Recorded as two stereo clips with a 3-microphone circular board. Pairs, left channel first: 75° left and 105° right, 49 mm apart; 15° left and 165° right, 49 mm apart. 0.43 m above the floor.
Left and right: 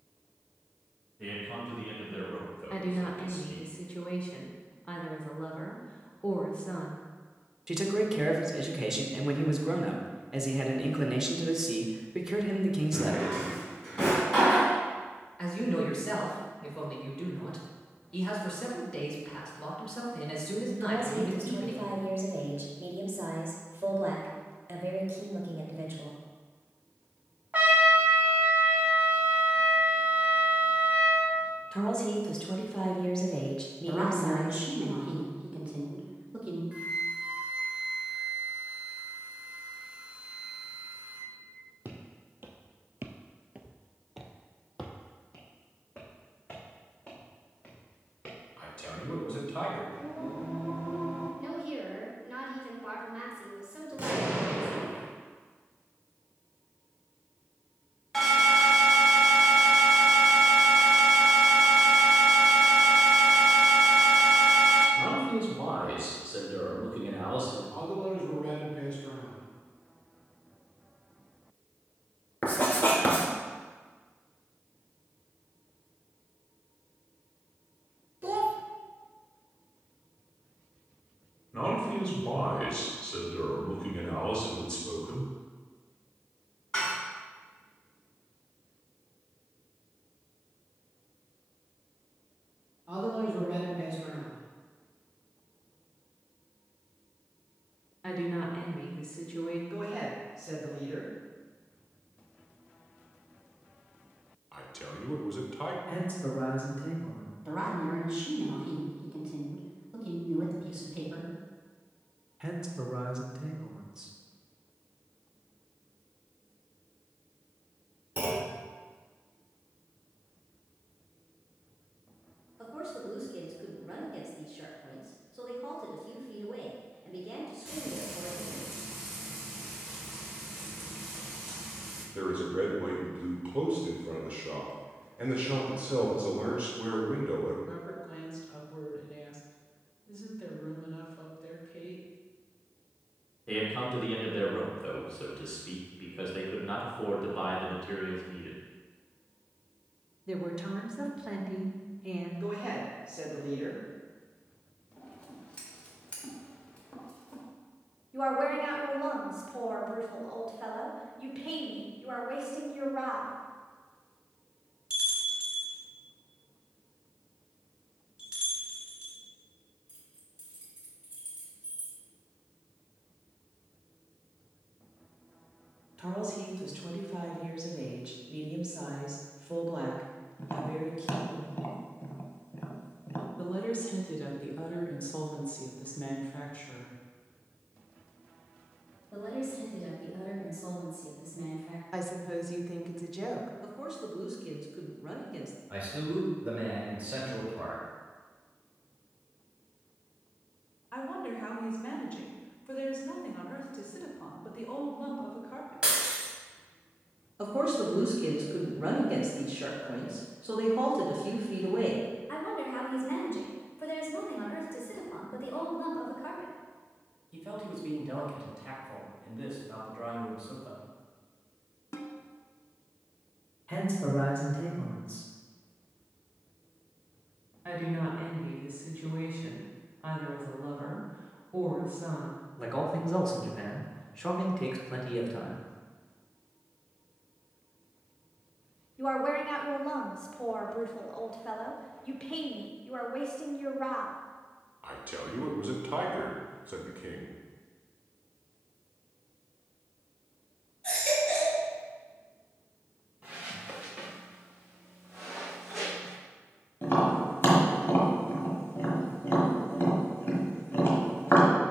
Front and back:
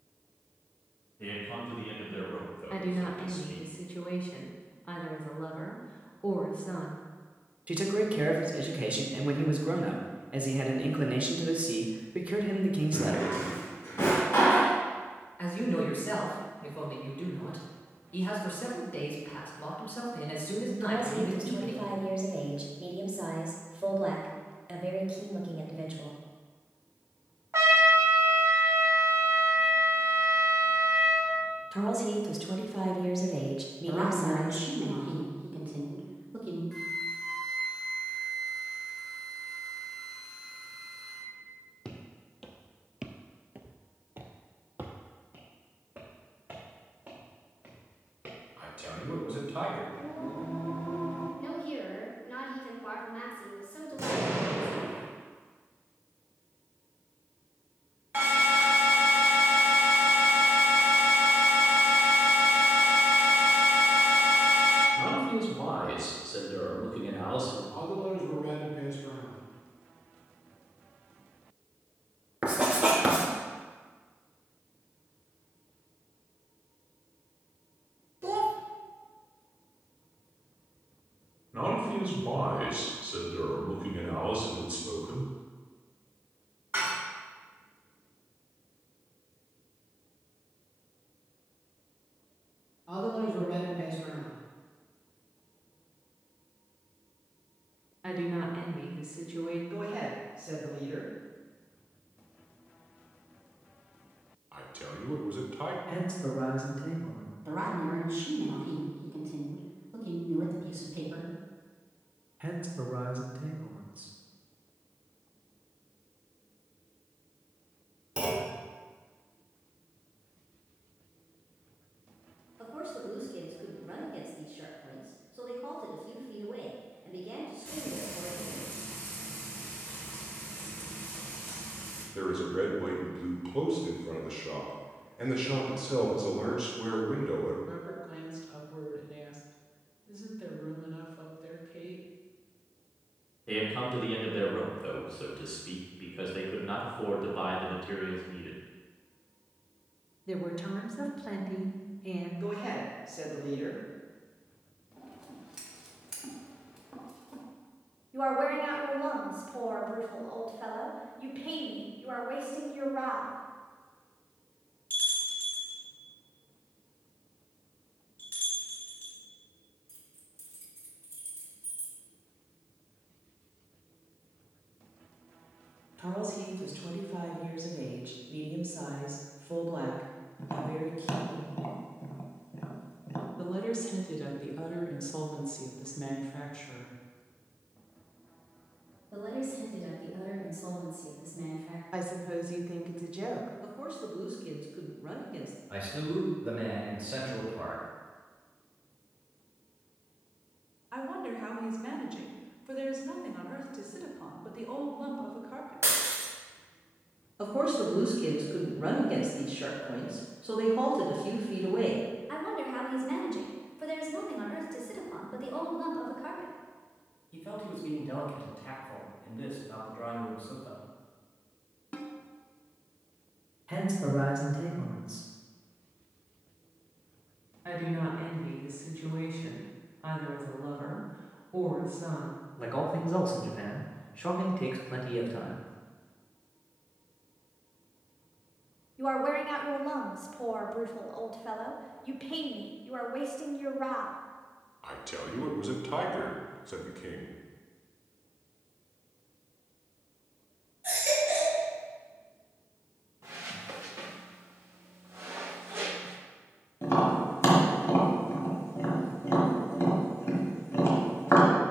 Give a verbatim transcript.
I do not envy his situation, either as a lover or a son. She took great care of his education, and when he was grown up, as he had an inclination to the sea, procured him the king's letter. As you know yourself, if only you do not, he has for several days past locked himself in as soon as night. He was twenty-five years of age, medium size, full black, a very keen-looking individual. Charles Heath was twenty-five years of age, medium size, he continued, looking. I tell you, it was a tiger. No hearer, not even Bartolomasi, was so delighted. None of you is wise, said Durham, looking at Alice who had spoken. All the letters were read and passed around. I do not envy his situation. Go ahead, said the leader. I tell you, it was a tiger. Hence the rising table. The Rottenmeier and Schumann, he, he continued, looking new at the piece of paper. Hence the rising tanglements. Of course, the blueskins couldn't run against these sharp points, so they halted a few feet away and began to swing their forces. There is a red, white, and blue post in front of the shop, and the shop itself is a large square window. Robert glanced upward and asked, "Isn't there room enough up there, Kate?" They had come to the end of their rope, though, so to speak, because they could not afford to buy the materials needed. There were times of plenty, and... Go ahead, said the leader. You are wearing out your lungs, poor, brutal old fellow. You pain me. You are wasting your wrath. Charles Heath was twenty-five years of age, medium size, full black, a very keen. The letters hinted at the utter insolvency of this manufacturer. The letters hinted at the utter insolvency of this manufacturer. I suppose you think it's a joke. Of course the blueskins couldn't run against them. I slew the man in Central Park. I wonder how he's managing, for there is nothing on earth to sit upon but the old lump of a carpet. Of course the blueskins couldn't run against these sharp points, so they halted a few feet away. I wonder how he's managing, for there is nothing on earth to sit upon but the old lump of a carpet. He felt he was being delicate and tactful, and this about the drawing room sofa. Hence the rising tanglements. I do not envy this situation, either as a lover or a son. Like all things else in Japan, shopping takes plenty of time. You are wearing out your lungs, poor, brutal old fellow. You pain me. You are wasting your wrath. I tell you, it was a tiger, said the king.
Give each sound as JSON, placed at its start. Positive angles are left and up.
{"t": 1.2, "sound": "a man speaking", "azimuth_deg": -15, "distance_m": 2.5}
{"t": 2.7, "sound": "a woman speaking", "azimuth_deg": 35, "distance_m": 0.9}
{"t": 7.7, "sound": "a man speaking", "azimuth_deg": -170, "distance_m": 0.8}
{"t": 12.9, "sound": "a drawer", "azimuth_deg": -10, "distance_m": 2.5}
{"t": 15.4, "sound": "a man speaking", "azimuth_deg": 10, "distance_m": 1.5}
{"t": 20.8, "sound": "a woman speaking", "azimuth_deg": -105, "distance_m": 1.2}
{"t": 27.5, "sound": "a trumpet", "azimuth_deg": -160, "distance_m": 1.0}
{"t": 31.7, "sound": "a woman speaking", "azimuth_deg": 110, "distance_m": 1.0}
{"t": 33.9, "sound": "a woman speaking", "azimuth_deg": -145, "distance_m": 1.0}
{"t": 36.7, "sound": "a flute", "azimuth_deg": -60, "distance_m": 0.7}
{"t": 41.9, "sound": "footsteps", "azimuth_deg": -65, "distance_m": 1.0}
{"t": 48.6, "sound": "a man speaking", "azimuth_deg": 140, "distance_m": 2.5}
{"t": 49.9, "sound": "singing", "azimuth_deg": -35, "distance_m": 2.5}
{"t": 51.4, "sound": "a woman speaking", "azimuth_deg": -35, "distance_m": 1.5}
{"t": 53.9, "sound": "an explosion", "azimuth_deg": -165, "distance_m": 1.8}
{"t": 58.1, "sound": "an alarm", "azimuth_deg": 160, "distance_m": 2.5}
{"t": 65.0, "sound": "a man speaking", "azimuth_deg": -45, "distance_m": 1.6}
{"t": 67.7, "sound": "a man speaking", "azimuth_deg": 10, "distance_m": 2.5}
{"t": 72.4, "sound": "writing", "azimuth_deg": 130, "distance_m": 1.7}
{"t": 78.2, "sound": "a child speaking", "azimuth_deg": -140, "distance_m": 0.7}
{"t": 81.5, "sound": "a man speaking", "azimuth_deg": 145, "distance_m": 2.5}
{"t": 86.7, "sound": "dishes clattering", "azimuth_deg": 150, "distance_m": 2.5}
{"t": 92.9, "sound": "a man speaking", "azimuth_deg": -40, "distance_m": 1.5}
{"t": 98.0, "sound": "a woman speaking", "azimuth_deg": 130, "distance_m": 1.3}
{"t": 99.7, "sound": "a man speaking", "azimuth_deg": 170, "distance_m": 1.3}
{"t": 104.5, "sound": "a man speaking", "azimuth_deg": 160, "distance_m": 1.0}
{"t": 105.9, "sound": "a man speaking", "azimuth_deg": 60, "distance_m": 1.6}
{"t": 107.5, "sound": "a woman speaking", "azimuth_deg": 180, "distance_m": 2.0}
{"t": 112.4, "sound": "a man speaking", "azimuth_deg": -165, "distance_m": 0.8}
{"t": 118.2, "sound": "a clunk", "azimuth_deg": -105, "distance_m": 1.2}
{"t": 122.6, "sound": "a woman speaking", "azimuth_deg": -175, "distance_m": 1.0}
{"t": 127.7, "sound": "frying", "azimuth_deg": -20, "distance_m": 1.9}
{"t": 132.2, "sound": "a man speaking", "azimuth_deg": -95, "distance_m": 1.5}
{"t": 137.7, "sound": "a woman speaking", "azimuth_deg": 135, "distance_m": 1.5}
{"t": 143.5, "sound": "a man speaking", "azimuth_deg": 50, "distance_m": 1.0}
{"t": 150.3, "sound": "a woman speaking", "azimuth_deg": -50, "distance_m": 0.8}
{"t": 152.4, "sound": "a man speaking", "azimuth_deg": -75, "distance_m": 1.4}
{"t": 155.0, "sound": "scissors", "azimuth_deg": 125, "distance_m": 1.5}
{"t": 158.1, "sound": "a woman speaking", "azimuth_deg": -165, "distance_m": 1.3}
{"t": 164.9, "sound": "a bell", "azimuth_deg": -30, "distance_m": 2.0}
{"t": 169.9, "sound": "keys jangling", "azimuth_deg": -175, "distance_m": 2.5}
{"t": 176.0, "sound": "a woman speaking", "azimuth_deg": -165, "distance_m": 1.4}
{"t": 180.4, "sound": "tapping", "azimuth_deg": 35, "distance_m": 0.7}
{"t": 183.4, "sound": "a woman speaking", "azimuth_deg": 60, "distance_m": 1.0}
{"t": 189.1, "sound": "a woman speaking", "azimuth_deg": 170, "distance_m": 1.9}
{"t": 191.9, "sound": "a woman speaking", "azimuth_deg": 160, "distance_m": 0.8}
{"t": 193.6, "sound": "a woman speaking", "azimuth_deg": -170, "distance_m": 0.9}
{"t": 195.7, "sound": "a man speaking", "azimuth_deg": -135, "distance_m": 1.6}
{"t": 200.9, "sound": "a woman speaking", "azimuth_deg": 125, "distance_m": 1.2}
{"t": 205.8, "sound": "breaking glass", "azimuth_deg": 180, "distance_m": 1.6}
{"t": 207.4, "sound": "a woman speaking", "azimuth_deg": -125, "distance_m": 1.0}
{"t": 212.3, "sound": "a woman speaking", "azimuth_deg": 90, "distance_m": 1.4}
{"t": 217.3, "sound": "a man speaking", "azimuth_deg": -30, "distance_m": 2.0}
{"t": 221.9, "sound": "a snare drum", "azimuth_deg": 70, "distance_m": 0.7}
{"t": 223.7, "sound": "a man speaking", "azimuth_deg": 135, "distance_m": 2.0}
{"t": 227.7, "sound": "a woman speaking", "azimuth_deg": -145, "distance_m": 1.6}
{"t": 232.6, "sound": "a man speaking", "azimuth_deg": 15, "distance_m": 1.1}
{"t": 239.0, "sound": "a woman speaking", "azimuth_deg": 70, "distance_m": 0.7}
{"t": 244.8, "sound": "a man speaking", "azimuth_deg": -80, "distance_m": 1.0}
{"t": 250.8, "sound": "a baby crying", "azimuth_deg": 145, "distance_m": 2.5}
{"t": 253.2, "sound": "footsteps", "azimuth_deg": -170, "distance_m": 2.5}
{"t": 256.8, "sound": "tapping", "azimuth_deg": 35, "distance_m": 1.3}